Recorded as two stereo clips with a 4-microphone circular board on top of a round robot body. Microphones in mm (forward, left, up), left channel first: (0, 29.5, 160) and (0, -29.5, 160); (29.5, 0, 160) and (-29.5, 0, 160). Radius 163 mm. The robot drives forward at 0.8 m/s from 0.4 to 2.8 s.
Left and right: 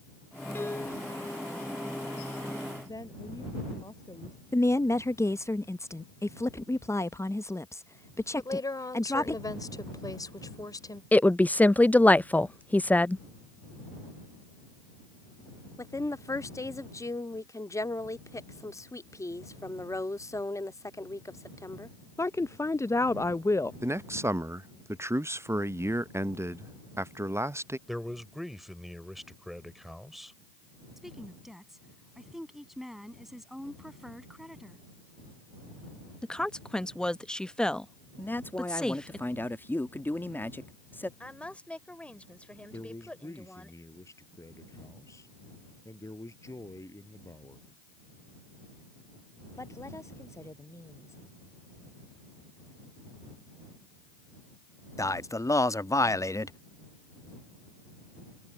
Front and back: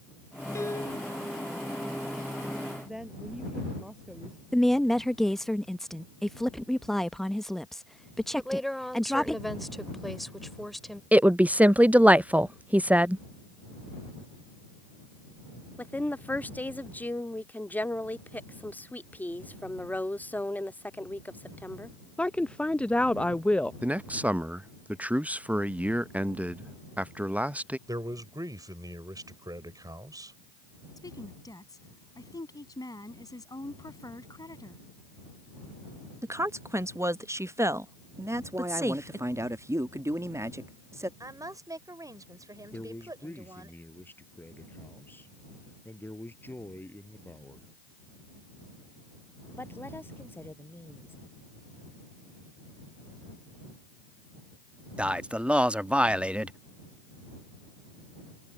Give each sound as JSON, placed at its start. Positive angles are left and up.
{"t": 0.6, "sound": "a piano", "azimuth_deg": 40}
{"t": 2.8, "sound": "a woman speaking", "azimuth_deg": 95}
{"t": 4.5, "sound": "a woman speaking", "azimuth_deg": 85}
{"t": 8.4, "sound": "a woman speaking", "azimuth_deg": 85}
{"t": 11.1, "sound": "a woman speaking", "azimuth_deg": 130}
{"t": 15.8, "sound": "a woman speaking", "azimuth_deg": 60}
{"t": 22.2, "sound": "a woman speaking", "azimuth_deg": 65}
{"t": 23.8, "sound": "a man speaking", "azimuth_deg": -120}
{"t": 27.9, "sound": "a man speaking", "azimuth_deg": 180}
{"t": 31.0, "sound": "a woman speaking", "azimuth_deg": -5}
{"t": 36.2, "sound": "a woman speaking", "azimuth_deg": 165}
{"t": 38.2, "sound": "a man speaking", "azimuth_deg": 145}
{"t": 41.2, "sound": "a woman speaking", "azimuth_deg": 160}
{"t": 42.7, "sound": "a man speaking", "azimuth_deg": 55}
{"t": 49.6, "sound": "a woman speaking", "azimuth_deg": 50}
{"t": 55.0, "sound": "a man speaking", "azimuth_deg": 110}